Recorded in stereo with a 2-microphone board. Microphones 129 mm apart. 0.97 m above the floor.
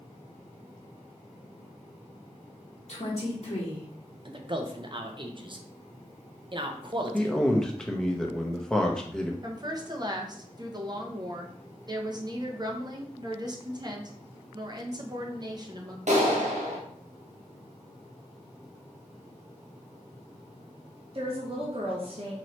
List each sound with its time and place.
2.9 s a woman speaking: 55° left (ahead or behind), 1.1 m
4.2 s a man speaking: 40° right (ahead or behind), 0.6 m
7.1 s a man speaking: 5° left (ahead or behind), 0.7 m
9.4 s a woman speaking: 30° right (ahead or behind), 0.7 m
16.1 s a clap: 70° right (ahead or behind), 1.0 m
21.1 s a woman speaking: 50° right (ahead or behind), 1.0 m